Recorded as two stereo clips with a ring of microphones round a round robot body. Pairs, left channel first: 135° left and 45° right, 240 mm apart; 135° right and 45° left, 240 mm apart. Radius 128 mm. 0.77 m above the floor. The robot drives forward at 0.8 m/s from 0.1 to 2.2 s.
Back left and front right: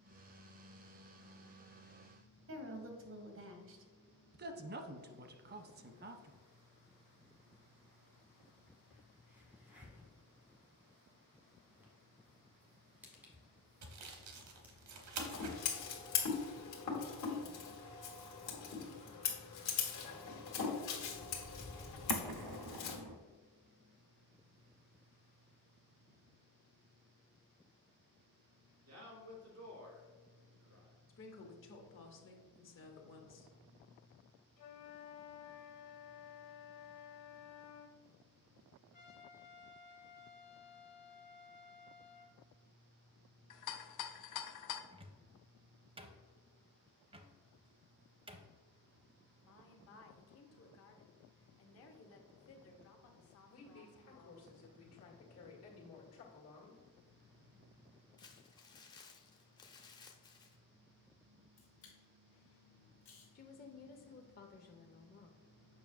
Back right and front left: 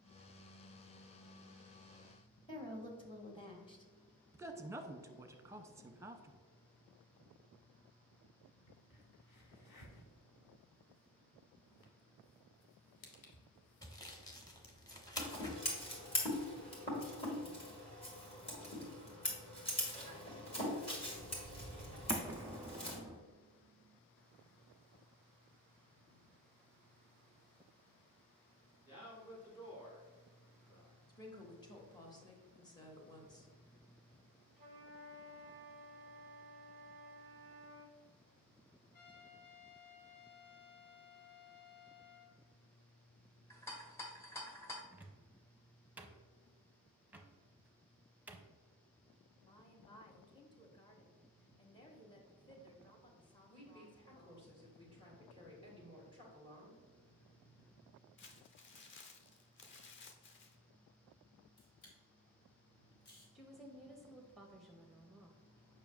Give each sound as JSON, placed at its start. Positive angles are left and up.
{"t": 2.5, "sound": "a woman speaking", "azimuth_deg": -65, "distance_m": 1.1}
{"t": 4.3, "sound": "a woman speaking", "azimuth_deg": -30, "distance_m": 0.7}
{"t": 8.7, "sound": "a crack", "azimuth_deg": -130, "distance_m": 1.1}
{"t": 13.8, "sound": "sawing", "azimuth_deg": -60, "distance_m": 0.9}
{"t": 15.2, "sound": "scissors", "azimuth_deg": 155, "distance_m": 1.7}
{"t": 22.1, "sound": "an explosion", "azimuth_deg": -35, "distance_m": 0.6}
{"t": 28.9, "sound": "a man speaking", "azimuth_deg": -70, "distance_m": 2.5}
{"t": 31.1, "sound": "a woman speaking", "azimuth_deg": 155, "distance_m": 1.3}
{"t": 34.6, "sound": "a flute", "azimuth_deg": 105, "distance_m": 0.7}
{"t": 38.9, "sound": "a trumpet", "azimuth_deg": 180, "distance_m": 1.0}
{"t": 43.5, "sound": "a rattle", "azimuth_deg": 145, "distance_m": 0.5}
{"t": 44.9, "sound": "a cupboard door", "azimuth_deg": -25, "distance_m": 0.6}
{"t": 49.5, "sound": "a woman speaking", "azimuth_deg": 155, "distance_m": 1.1}
{"t": 53.5, "sound": "a woman speaking", "azimuth_deg": 155, "distance_m": 2.0}
{"t": 58.2, "sound": "crumpling", "azimuth_deg": -155, "distance_m": 0.5}
{"t": 61.6, "sound": "a camera shutter", "azimuth_deg": 175, "distance_m": 2.5}
{"t": 63.4, "sound": "a woman speaking", "azimuth_deg": 135, "distance_m": 0.6}